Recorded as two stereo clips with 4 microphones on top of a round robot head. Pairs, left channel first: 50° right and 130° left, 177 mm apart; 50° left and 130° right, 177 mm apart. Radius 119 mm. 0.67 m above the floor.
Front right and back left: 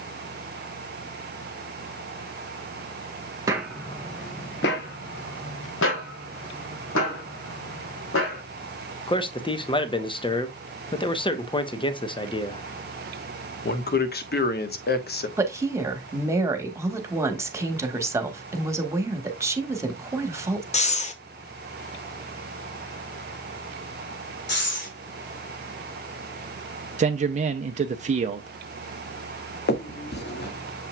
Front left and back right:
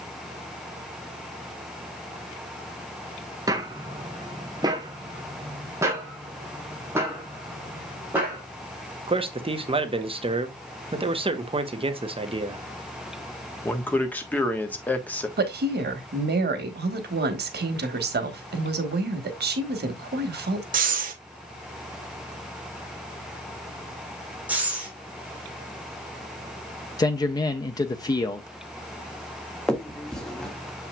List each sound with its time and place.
3.5 s footsteps: straight behind, 0.6 m; by 8.4 s 55° right, 3 m
9.1 s a man speaking: 95° right, 1.0 m
13.7 s a man speaking: 30° right, 1.3 m
15.4 s a woman speaking: 155° right, 1.6 m
20.7 s breathing: 95° right, 1.1 m
24.5 s breathing: 50° right, 3 m
27.0 s a man speaking: 110° left, 0.7 m
29.7 s a finger snap: 40° right, 1.8 m